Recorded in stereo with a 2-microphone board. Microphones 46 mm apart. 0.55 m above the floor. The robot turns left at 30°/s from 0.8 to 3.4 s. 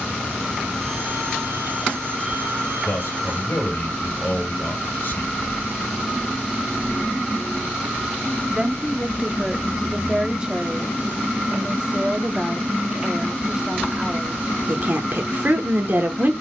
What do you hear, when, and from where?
2.9 s a man speaking: 60° left (ahead or behind), 3 m; by 5.3 s 45° left (ahead or behind), 3 m
8.5 s a woman speaking: 20° right (ahead or behind), 0.8 m
14.7 s a woman speaking: 50° right (ahead or behind), 1.5 m